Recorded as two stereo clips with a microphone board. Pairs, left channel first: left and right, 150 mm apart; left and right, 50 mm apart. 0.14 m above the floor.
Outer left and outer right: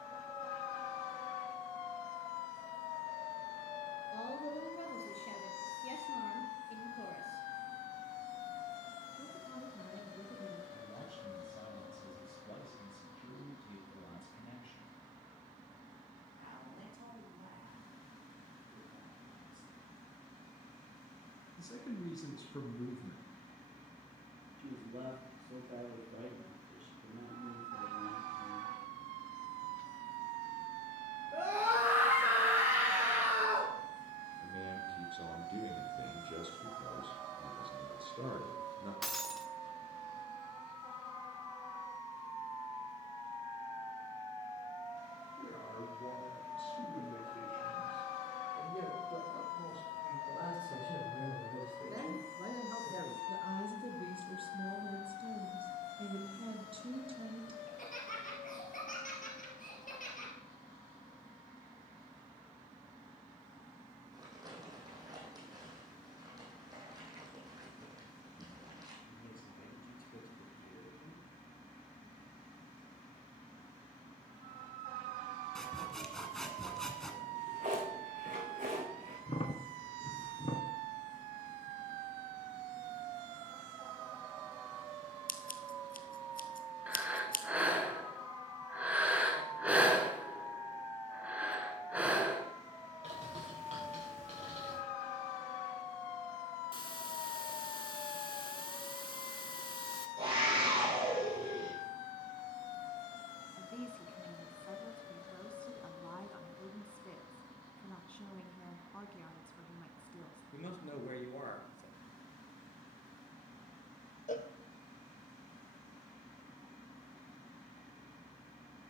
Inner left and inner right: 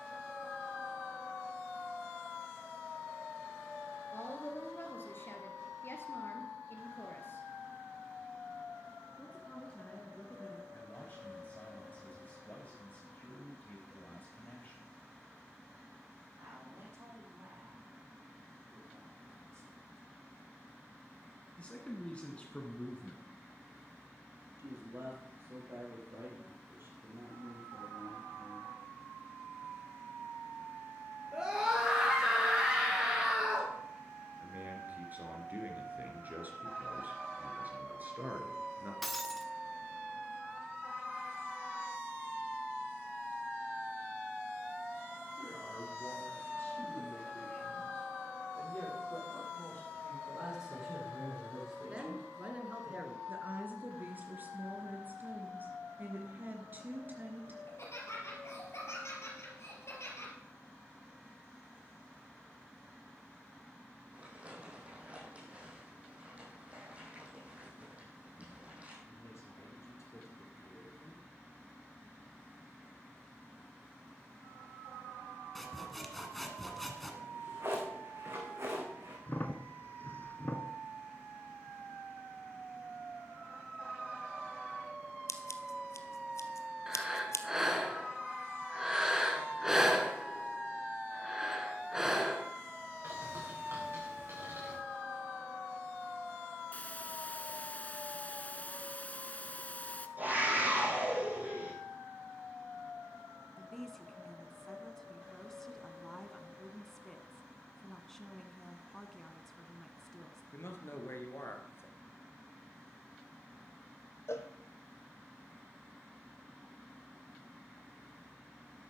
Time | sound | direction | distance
4.1 | a woman speaking | 50° left (ahead or behind) | 2.5 m
9.2 | a woman speaking | 25° left (ahead or behind) | 1.6 m
10.7 | a man speaking | 40° left (ahead or behind) | 9 m
16.4 | a man speaking | 65° right (ahead or behind) | 7 m
21.6 | a man speaking | 25° left (ahead or behind) | 1.5 m
24.6 | a man speaking | 55° right (ahead or behind) | 4.5 m
31.3 | a scream | 15° right (ahead or behind) | 2.5 m
34.4 | a man speaking | 35° right (ahead or behind) | 2.5 m
39.0 | breaking glass | centre (ahead or behind) | 1.2 m
45.4 | a man speaking | 40° left (ahead or behind) | 5.5 m
50.3 | a man speaking | 10° right (ahead or behind) | 8.5 m
51.9 | a man speaking | 25° right (ahead or behind) | 1.7 m
53.3 | a woman speaking | 40° right (ahead or behind) | 2.5 m
57.7 | laughter | 65° left (ahead or behind) | 4 m
64.1 | crumpling | 25° right (ahead or behind) | 4.5 m
69.0 | a man speaking | 70° left (ahead or behind) | 4.5 m
75.5 | sawing | 5° left (ahead or behind) | 1.7 m
77.2 | a drawer | 60° right (ahead or behind) | 4 m
79.3 | a crack | 40° left (ahead or behind) | 0.9 m
85.3 | scissors | 75° left (ahead or behind) | 1.0 m
86.9 | breathing | 10° right (ahead or behind) | 1.7 m
93.0 | a bird | 45° right (ahead or behind) | 6.5 m
96.7 | a hiss | 35° left (ahead or behind) | 0.7 m
100.2 | a scream | 35° right (ahead or behind) | 7.5 m
103.6 | a woman speaking | 10° left (ahead or behind) | 1.0 m
110.5 | a man speaking | 60° left (ahead or behind) | 2.0 m
114.3 | a cowbell | 60° left (ahead or behind) | 1.0 m